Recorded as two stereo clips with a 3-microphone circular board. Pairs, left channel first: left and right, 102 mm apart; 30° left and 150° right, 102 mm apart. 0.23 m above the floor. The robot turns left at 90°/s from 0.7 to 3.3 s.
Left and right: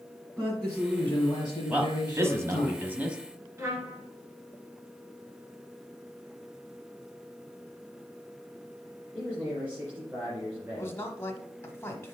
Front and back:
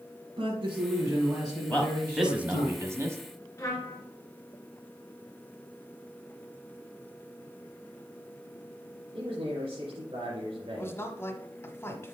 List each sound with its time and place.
0.4 s a man speaking: 170° right, 1.9 m; by 2.7 s 10° left, 1.9 m
1.7 s a man speaking: 30° right, 1.1 m; by 3.2 s 160° right, 1.1 m
3.6 s a trumpet: 30° right, 1.7 m
9.1 s a man speaking: 160° right, 3.5 m
10.8 s a man speaking: 60° left, 1.1 m